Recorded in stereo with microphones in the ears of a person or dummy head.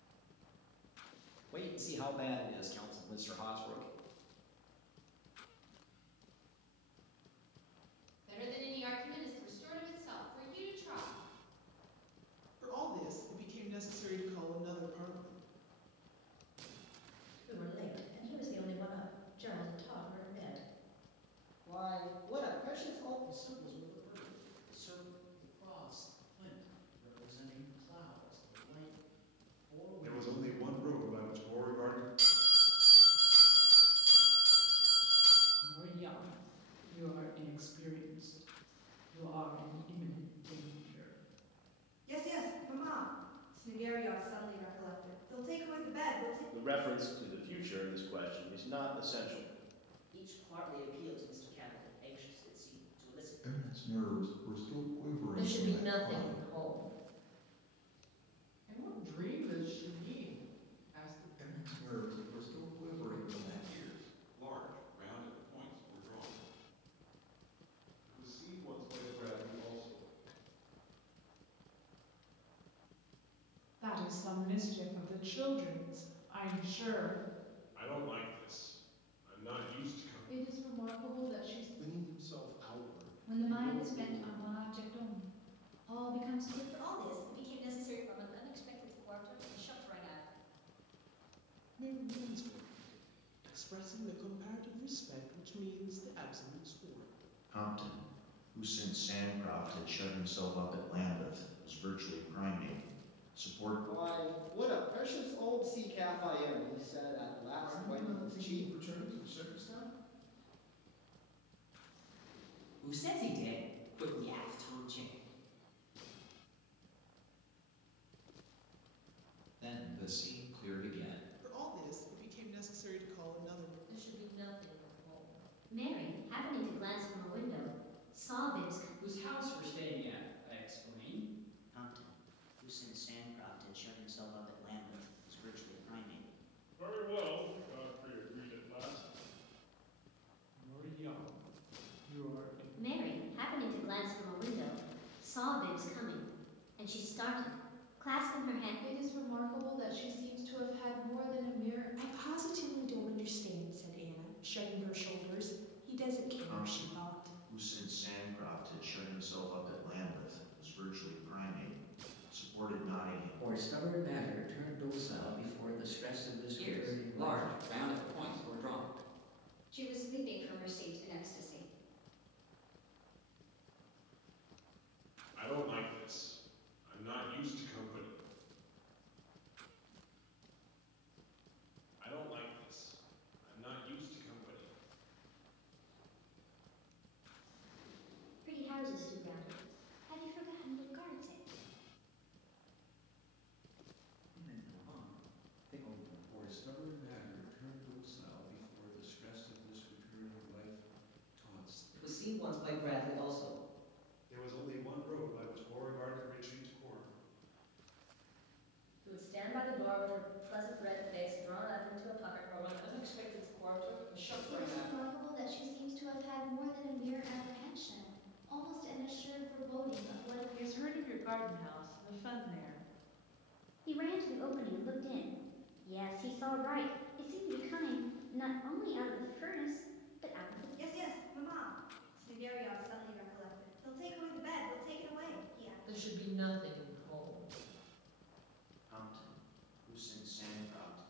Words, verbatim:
Wait and see how bad it is, Council Mister Hosbrook. Better than any argument is the restorative itself, for you to try. For all this, it became necessary to call another parliament. We were late, and he was the only one up. Gerald and Todd were in bed. Why, what a precious hope the circles were the bird. The circle, the cross, the flint, representing the clouds, the light. There was only one road by which Beauregard. You are young. You are inexperienced. You are in imminent danger. Yes, yes, Mama. Snegarios suddenly recollected. They'll take away the bed. They'll take the reference to the future in this question is not essential. Each partly appealed to Mister Campbell, anxious, it seemed, to elicit. Emmett's nerves were still quivering. There should be nothing home. And what dream does she need? Asked the Emmett's nerves were still quivering from that ears. Large, round at the points, were drawn. To see one's way of gravity also. That is some mischief of the children's, I'm sure. I don't like this. I'm not used to coming. It is remarkable that she's flinging himself outward. When the mind is bent on one object only, all becomes clear. For all this, it became necessary from an unexpected quarter and shot right at it. Mary Winslow, expressing the comparative respect which means the absolute scorn. Compton, who since Sancroft had shut himself up at Lambeth, was virtually primate. Support. Why, what a precious old sea calf I am, he said at last when his chief returned to the Shepherdstown. Who says he did? Quickly asked Tom Chicken. Then the scene cleared again. For all this, it became necessary to call another. There should be nothing home. Mary, happening to glance from her window, saw Vince. Whose house we're staying at, I explained. Compton, who since Sancroft had shut himself up at Lambeth, was virtually a primate. Very well, Godfrey agreed at last. You are young. You are. Mary, happening to glance from a window, saw Vince coming, and she started, clasping her hand. It is remarkable that she seems to have had more than a mere. I positively don't understand, said Anna, shrugging her shoulders. He doesn't care, um, she thought. Who since Sancroft had shut himself up at Lambeth, was virtually primate, supported Nottingham. Or stubborn matter turned docile before the stress of this years. Large, round at the points were drawn. She was leaping from her seat in ecstasy. I don't like this. I'm not used to company. I don't like this. I'm not used to company. Pretty houses stood round it. Have you forgotten what guards say? Or stubborn matter turned docile before the stress of this returning life taunts. It was seen once by Bradley also. There was only one road by which Beauregard could retreat to Cornwall. He would stand by the door with a pleasant red face drawn up into a pucker from an unexpected quarter and shut right at it. It is remarkable that she seems to have had more than a mere apprehension, almost an assured foreboding of what appears. Heard of your garden house, the fun there. He ran to the opening and looked in. Yes, he saw right. It seemed to be coming not only out of the furnace, but out of the. Yes, yes, Mama. Snegarios suddenly recollected. They'll take away the bed. They'll take it away. He added. There should be nothing home. Compton, who since Sancroft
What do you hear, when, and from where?
1.5 s a man speaking: 15° left (ahead or behind), 0.5 m
8.3 s a woman speaking: 50° right (ahead or behind), 1.9 m
12.6 s a woman speaking: 65° right (ahead or behind), 0.8 m
17.5 s a woman speaking: 55° left (ahead or behind), 1.2 m
21.7 s a man speaking: 15° left (ahead or behind), 0.6 m
23.2 s a man speaking: 45° right (ahead or behind), 1.3 m
30.0 s a man speaking: 75° right (ahead or behind), 0.6 m
32.2 s a bell: 55° right (ahead or behind), 1.5 m
35.6 s a woman speaking: 30° right (ahead or behind), 0.9 m
42.1 s a woman speaking: 70° right (ahead or behind), 1.2 m
46.5 s a man speaking: 15° right (ahead or behind), 0.6 m
50.1 s a man speaking: 80° right, 1.6 m
53.4 s a man speaking: 20° left (ahead or behind), 1.3 m
55.4 s a woman speaking: 35° right (ahead or behind), 0.8 m
58.7 s a woman speaking: 70° right (ahead or behind), 1.8 m
61.4 s a man speaking: 45° right (ahead or behind), 1.7 m
63.7 s a man speaking: 80° right, 1.9 m
68.1 s a man speaking: 15° right (ahead or behind), 0.8 m
73.8 s a woman speaking: 70° right (ahead or behind), 1.1 m
77.8 s a man speaking: 15° left (ahead or behind), 0.9 m
80.3 s a woman speaking: centre (ahead or behind), 0.7 m
81.8 s a man speaking: 80° right, 1.5 m
83.3 s a woman speaking: 75° right (ahead or behind), 1.9 m
86.7 s a woman speaking: 65° right (ahead or behind), 1.1 m
88.1 s a woman speaking: 70° right (ahead or behind), 0.9 m
91.8 s a woman speaking: 25° right (ahead or behind), 0.5 m
97.5 s a man speaking: 55° left (ahead or behind), 0.9 m
103.8 s a man speaking: 35° left (ahead or behind), 0.7 m
107.6 s a man speaking: 15° left (ahead or behind), 1.2 m
112.8 s a woman speaking: 60° left (ahead or behind), 0.8 m
119.6 s a man speaking: 75° right (ahead or behind), 1.1 m
121.4 s a woman speaking: 55° right (ahead or behind), 0.5 m
123.9 s a woman speaking: 80° right, 1.0 m
125.7 s a woman speaking: 75° right (ahead or behind), 1.4 m
129.0 s a man speaking: 75° right (ahead or behind), 1.3 m
131.7 s a man speaking: 45° left (ahead or behind), 0.8 m
136.8 s a man speaking: 30° left (ahead or behind), 1.1 m
140.6 s a woman speaking: 30° right (ahead or behind), 0.6 m
142.8 s a woman speaking: 20° left (ahead or behind), 0.7 m
148.8 s a woman speaking: 85° right, 1.7 m
152.0 s a woman speaking: 80° right, 0.7 m
156.4 s a man speaking: 70° right (ahead or behind), 1.4 m
163.4 s a man speaking: 80° right, 1.1 m
166.6 s a man speaking: 30° right (ahead or behind), 0.8 m
169.7 s a woman speaking: 25° left (ahead or behind), 1.0 m
175.3 s a man speaking: 80° right, 1.6 m
182.0 s a man speaking: 10° left (ahead or behind), 0.9 m
188.4 s a woman speaking: 75° right (ahead or behind), 1.9 m
190.1 s a woman speaking: 15° right (ahead or behind), 0.5 m
194.3 s a man speaking: 15° right (ahead or behind), 0.7 m
196.3 s a man speaking: 70° left (ahead or behind), 1.1 m
201.9 s a man speaking: 50° right (ahead or behind), 1.9 m
204.3 s a man speaking: 35° left (ahead or behind), 1.0 m
209.1 s a woman speaking: 85° right, 1.7 m
212.5 s a woman speaking: 25° right (ahead or behind), 1.0 m
214.5 s a woman speaking: 50° right (ahead or behind), 1.7 m
220.5 s a woman speaking: 55° left (ahead or behind), 0.6 m
223.9 s a woman speaking: 20° left (ahead or behind), 0.7 m
230.8 s a woman speaking: 65° right (ahead or behind), 1.1 m
235.9 s a woman speaking: 70° right (ahead or behind), 0.8 m
238.9 s a man speaking: 5° right (ahead or behind), 0.8 m